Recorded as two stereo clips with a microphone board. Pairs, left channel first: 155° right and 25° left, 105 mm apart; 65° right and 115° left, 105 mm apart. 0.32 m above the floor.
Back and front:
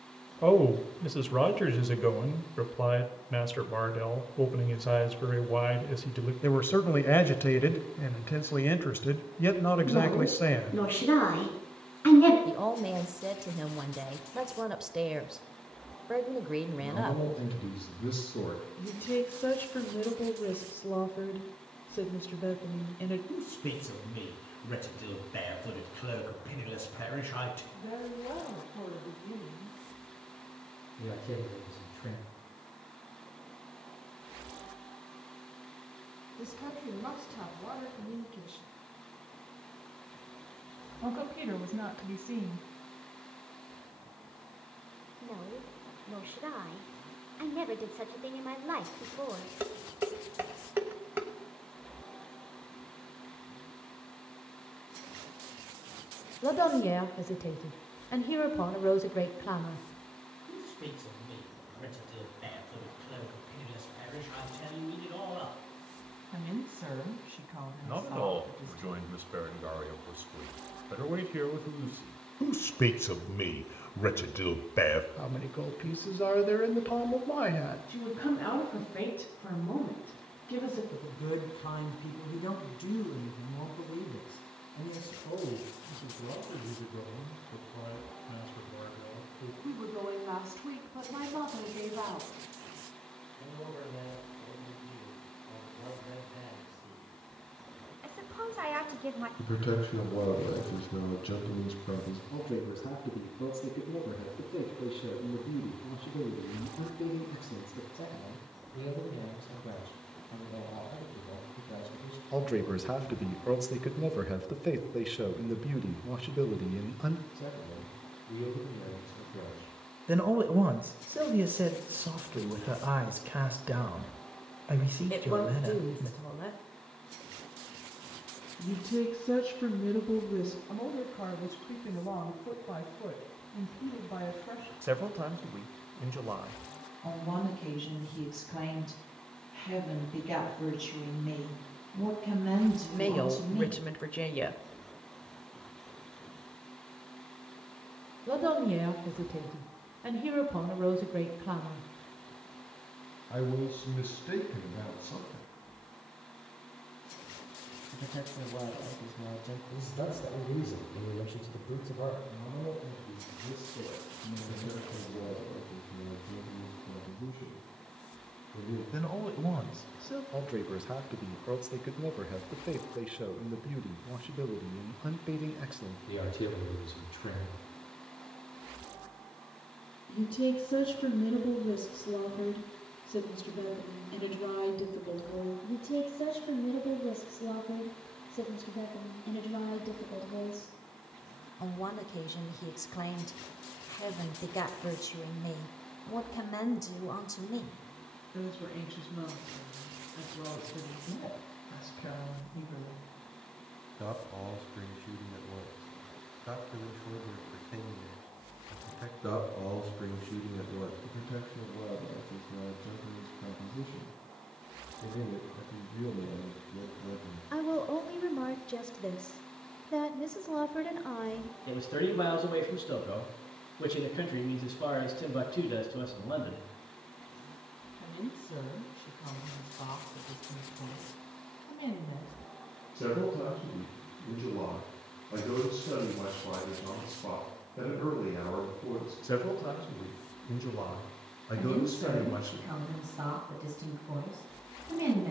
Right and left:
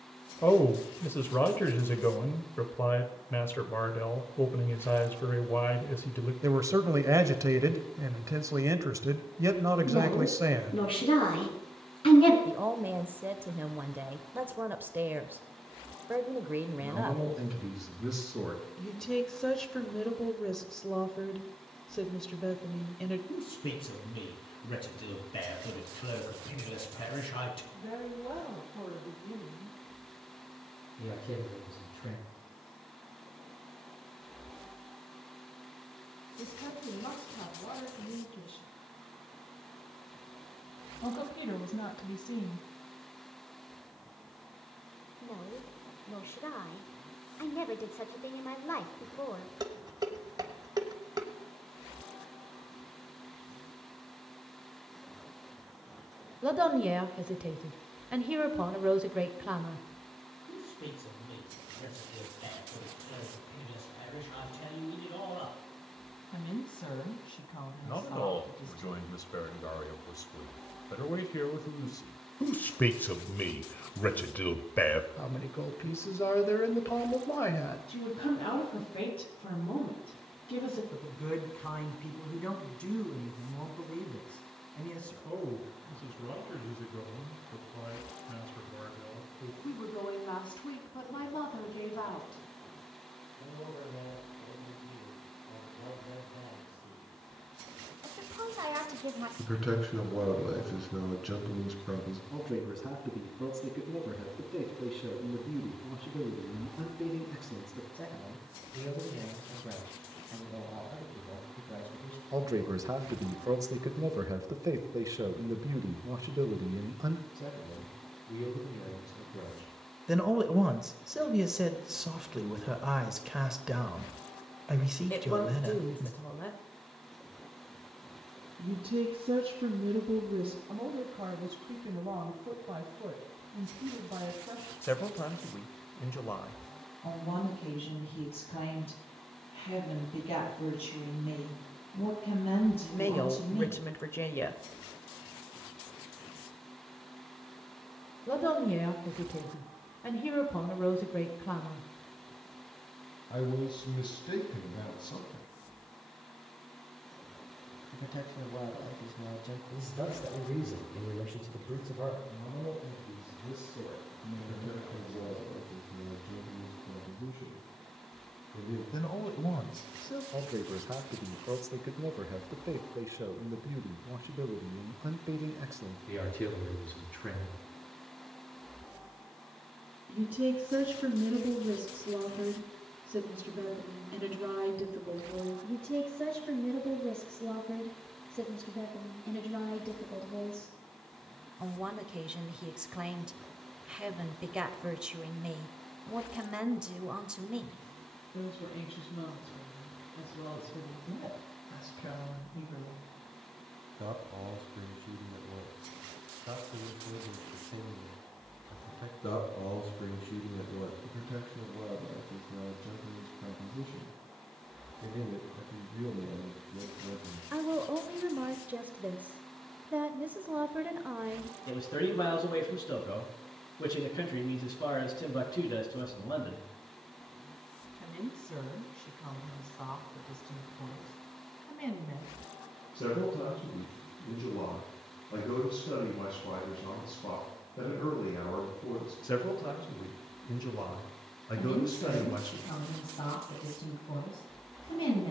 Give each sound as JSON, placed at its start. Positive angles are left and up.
{"t": 0.4, "sound": "a man speaking", "azimuth_deg": -70, "distance_m": 1.2}
{"t": 6.4, "sound": "a man speaking", "azimuth_deg": 150, "distance_m": 1.0}
{"t": 9.9, "sound": "a woman speaking", "azimuth_deg": -90, "distance_m": 3.5}
{"t": 12.4, "sound": "a woman speaking", "azimuth_deg": 95, "distance_m": 0.9}
{"t": 16.8, "sound": "a man speaking", "azimuth_deg": -160, "distance_m": 3.5}
{"t": 18.8, "sound": "a woman speaking", "azimuth_deg": -145, "distance_m": 1.2}
{"t": 23.3, "sound": "a man speaking", "azimuth_deg": -90, "distance_m": 4.0}
{"t": 27.7, "sound": "a woman speaking", "azimuth_deg": -120, "distance_m": 7.0}
{"t": 31.0, "sound": "a man speaking", "azimuth_deg": -100, "distance_m": 3.0}
{"t": 36.4, "sound": "a woman speaking", "azimuth_deg": -55, "distance_m": 3.0}
{"t": 41.0, "sound": "a woman speaking", "azimuth_deg": -40, "distance_m": 1.6}
{"t": 45.2, "sound": "a woman speaking", "azimuth_deg": -30, "distance_m": 1.0}
{"t": 49.6, "sound": "dishes clattering", "azimuth_deg": 85, "distance_m": 1.0}
{"t": 56.4, "sound": "a woman speaking", "azimuth_deg": 180, "distance_m": 1.1}
{"t": 60.5, "sound": "a man speaking", "azimuth_deg": -60, "distance_m": 5.5}
{"t": 66.3, "sound": "a woman speaking", "azimuth_deg": -50, "distance_m": 2.0}
{"t": 67.8, "sound": "a man speaking", "azimuth_deg": -40, "distance_m": 1.1}
{"t": 72.4, "sound": "a man speaking", "azimuth_deg": -125, "distance_m": 0.9}
{"t": 75.2, "sound": "a woman speaking", "azimuth_deg": -100, "distance_m": 1.2}
{"t": 77.9, "sound": "a woman speaking", "azimuth_deg": -90, "distance_m": 5.0}
{"t": 80.9, "sound": "a man speaking", "azimuth_deg": -145, "distance_m": 2.5}
{"t": 85.2, "sound": "a man speaking", "azimuth_deg": -145, "distance_m": 4.0}
{"t": 89.6, "sound": "a woman speaking", "azimuth_deg": -35, "distance_m": 3.0}
{"t": 93.4, "sound": "a man speaking", "azimuth_deg": -65, "distance_m": 9.5}
{"t": 98.0, "sound": "a woman speaking", "azimuth_deg": 90, "distance_m": 1.3}
{"t": 99.4, "sound": "a man speaking", "azimuth_deg": -160, "distance_m": 3.0}
{"t": 102.3, "sound": "a man speaking", "azimuth_deg": -155, "distance_m": 7.5}
{"t": 107.9, "sound": "a man speaking", "azimuth_deg": -140, "distance_m": 6.0}
{"t": 112.3, "sound": "a man speaking", "azimuth_deg": 110, "distance_m": 1.2}
{"t": 117.3, "sound": "a man speaking", "azimuth_deg": -110, "distance_m": 7.5}
{"t": 120.1, "sound": "a man speaking", "azimuth_deg": 35, "distance_m": 1.2}
{"t": 125.1, "sound": "a woman speaking", "azimuth_deg": -110, "distance_m": 1.1}
{"t": 128.6, "sound": "a woman speaking", "azimuth_deg": 120, "distance_m": 2.0}
{"t": 130.7, "sound": "a woman speaking", "azimuth_deg": 155, "distance_m": 1.8}
{"t": 134.8, "sound": "a man speaking", "azimuth_deg": -20, "distance_m": 1.0}
{"t": 137.0, "sound": "a woman speaking", "azimuth_deg": -70, "distance_m": 8.5}
{"t": 142.9, "sound": "a woman speaking", "azimuth_deg": -95, "distance_m": 1.0}
{"t": 148.3, "sound": "a woman speaking", "azimuth_deg": -35, "distance_m": 1.3}
{"t": 153.3, "sound": "a man speaking", "azimuth_deg": -90, "distance_m": 1.7}
{"t": 157.9, "sound": "a man speaking", "azimuth_deg": -105, "distance_m": 1.9}
{"t": 159.7, "sound": "a man speaking", "azimuth_deg": -155, "distance_m": 6.0}
{"t": 162.3, "sound": "a man speaking", "azimuth_deg": -100, "distance_m": 3.5}
{"t": 164.4, "sound": "a man speaking", "azimuth_deg": -110, "distance_m": 5.0}
{"t": 168.9, "sound": "a man speaking", "azimuth_deg": -80, "distance_m": 1.5}
{"t": 170.3, "sound": "a man speaking", "azimuth_deg": 95, "distance_m": 1.0}
{"t": 176.1, "sound": "a man speaking", "azimuth_deg": -140, "distance_m": 5.5}
{"t": 180.1, "sound": "a woman speaking", "azimuth_deg": -175, "distance_m": 3.5}
{"t": 185.6, "sound": "a woman speaking", "azimuth_deg": -150, "distance_m": 5.0}
{"t": 191.6, "sound": "a woman speaking", "azimuth_deg": -170, "distance_m": 1.1}
{"t": 198.3, "sound": "a woman speaking", "azimuth_deg": -75, "distance_m": 4.0}
{"t": 201.1, "sound": "a woman speaking", "azimuth_deg": -110, "distance_m": 4.0}
{"t": 204.0, "sound": "a man speaking", "azimuth_deg": 100, "distance_m": 1.7}
{"t": 209.2, "sound": "a man speaking", "azimuth_deg": -75, "distance_m": 4.0}
{"t": 211.0, "sound": "a man speaking", "azimuth_deg": -175, "distance_m": 2.5}
{"t": 217.5, "sound": "a woman speaking", "azimuth_deg": 145, "distance_m": 0.9}
{"t": 221.7, "sound": "a man speaking", "azimuth_deg": -115, "distance_m": 4.0}
{"t": 228.0, "sound": "a woman speaking", "azimuth_deg": -145, "distance_m": 3.0}
{"t": 232.9, "sound": "a man speaking", "azimuth_deg": -80, "distance_m": 9.0}
{"t": 239.2, "sound": "a man speaking", "azimuth_deg": -110, "distance_m": 5.0}
{"t": 241.6, "sound": "a woman speaking", "azimuth_deg": -40, "distance_m": 6.0}